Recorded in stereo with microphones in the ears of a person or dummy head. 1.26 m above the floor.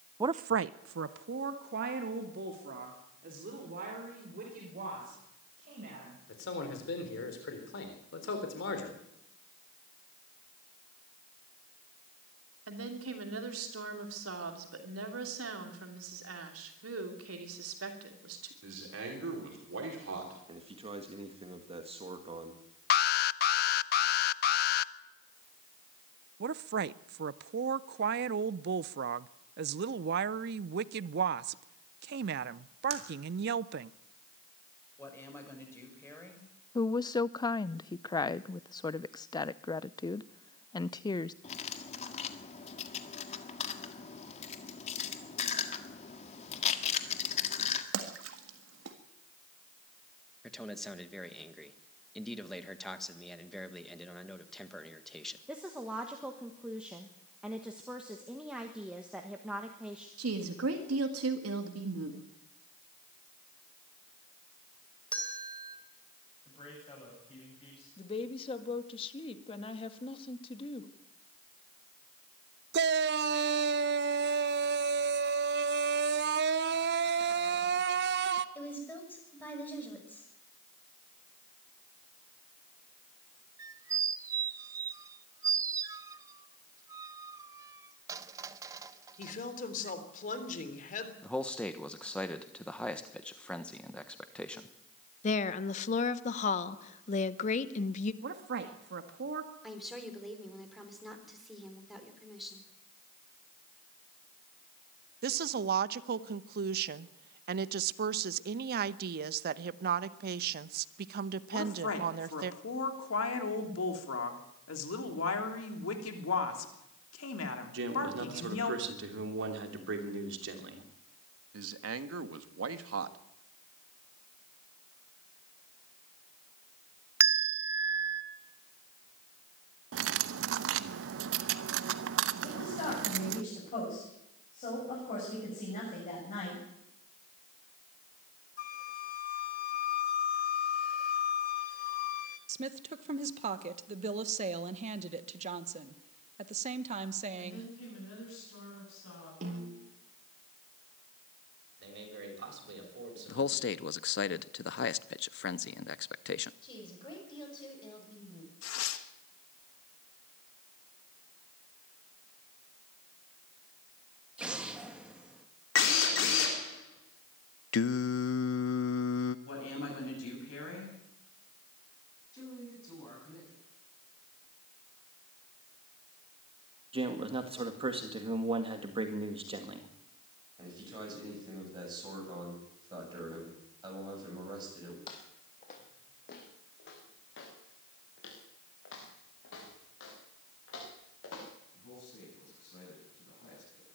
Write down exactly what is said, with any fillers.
What a fright for a poor, quiet old bullfrog, as little wiry, wicked Wasp came at him. That someone has been here is pretty plain. Let's hope it's Marjorie. And then came another storm of sobs, but never a sound from Missus Ashe, who, Katie suspected, was too... His anger was white hot. And if he tries anything of that sort on... What a fright for a poor, quiet old bullfrog, as little wiry, wicked Wasp came at him, barking and yelping. What am I going to do, Perry? Who was so kind, he cried with a sort of ecstatic gratitude, and tears... Her tone had sounded very angry. Indeed, of late, her talks with me had invariably ended on a note of temper and irritation. This is a logical conclusion, and it disperses any ideas that hypnotic patients... She is a great deal too ill to be moved. A brave fellow, keeping peace. The babies are both asleep, and I have nothing to do. It was built by the Jesuits. He felt himself plunging head... The whole state was excited to the highest pitch of frenzy and expectation. There, on the floor of the hall, lay a great and beautiful... What a fright for a poor... I am sure you believe me when I promise not to see him without your permission. This is a logical conclusion, and it disperses any ideas that hypnotic patients become dependent what a fright on their... for a poor, quiet old bullfrog, as little wiry, wicked Wasp came at him. Jim was not the sort of person to whom one had to bring news gently. His anger was white hot. It was dark when we reached the post, so of course we could see nothing that night. Smith took from his pocket the bill of sale and handed it to Johnson, at the same time saying, and then came another storm of sobs. They may very possibly afford some... The whole state was excited to the highest pitch of frenzy and expectation. She is a great deal too ill to be moved. Do... What am I going to do, Perry? To leave the door. Jim was not the sort of person to whom one had to bring news gently. And if he tries anything of that sort on, thought Durham, I will have him arrested. The whole state was excited to the highest pitch.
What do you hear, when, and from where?
0.2 s a woman speaking: 15° right (ahead or behind), 0.5 m; by 6.2 s 55° right (ahead or behind), 7 m
6.3 s a man speaking: 75° left (ahead or behind), 4 m
12.7 s a woman speaking: 90° right, 3 m
18.6 s a man speaking: 80° right, 4.5 m
20.5 s a man speaking: 25° right (ahead or behind), 2 m
22.9 s an alarm: 55° left (ahead or behind), 0.6 m
26.4 s a woman speaking: 65° right (ahead or behind), 0.6 m
32.9 s a crack: 40° right (ahead or behind), 2.5 m
35.0 s a woman speaking: 10° left (ahead or behind), 5.5 m
36.8 s a woman speaking: 20° left (ahead or behind), 0.5 m
41.4 s cutlery clinking: 35° left (ahead or behind), 1.7 m
47.9 s a splash: 70° right (ahead or behind), 1.7 m
50.4 s a man speaking: centre (ahead or behind), 1.7 m
55.5 s a woman speaking: centre (ahead or behind), 1.4 m
60.2 s a woman speaking: 85° right, 1.8 m
65.1 s a bell: 5° left (ahead or behind), 3 m
66.5 s a man speaking: 35° left (ahead or behind), 8.5 m
68.0 s a woman speaking: 30° left (ahead or behind), 1.9 m
72.7 s a shout: 55° right (ahead or behind), 0.8 m
78.5 s a woman speaking: 5° left (ahead or behind), 6 m
83.6 s a squeak: 20° right (ahead or behind), 0.8 m
89.2 s a woman speaking: 45° left (ahead or behind), 3.5 m
91.2 s a man speaking: 5° left (ahead or behind), 1.4 m
95.2 s a woman speaking: 35° left (ahead or behind), 1.2 m
98.2 s a woman speaking: 55° right (ahead or behind), 1.5 m
99.6 s a woman speaking: 5° right (ahead or behind), 4 m
105.2 s a woman speaking: 60° right (ahead or behind), 0.9 m
111.5 s a woman speaking: 85° left, 3 m
117.7 s a man speaking: 75° right (ahead or behind), 3 m
121.5 s a man speaking: 80° right, 1.4 m
127.2 s a bell: 15° right (ahead or behind), 1.2 m
129.9 s cutlery clinking: 70° right (ahead or behind), 0.8 m
132.4 s a woman speaking: 45° left (ahead or behind), 8 m
138.6 s a flute: 55° left (ahead or behind), 1.3 m
142.5 s a woman speaking: 45° right (ahead or behind), 1.4 m
147.4 s a woman speaking: 75° left (ahead or behind), 9 m
149.4 s a snare drum: 45° right (ahead or behind), 6.5 m
151.8 s a man speaking: 70° right (ahead or behind), 7.5 m
153.3 s a man speaking: 50° left (ahead or behind), 0.6 m
156.6 s a woman speaking: 25° left (ahead or behind), 8 m
158.6 s tearing paper: 80° left, 1.4 m
164.4 s an explosion: 5° right (ahead or behind), 1.8 m
165.8 s a drill: 70° left (ahead or behind), 4.5 m
167.7 s singing: 75° left (ahead or behind), 0.8 m
169.4 s a woman speaking: 85° left, 8 m
172.3 s a man speaking: 5° left (ahead or behind), 9 m
176.9 s a man speaking: 25° right (ahead or behind), 2 m
180.6 s a man speaking: 30° right (ahead or behind), 7 m
185.1 s footsteps: 25° left (ahead or behind), 3 m; by 191.5 s 80° left, 10 m
191.7 s a man speaking: 65° left (ahead or behind), 9 m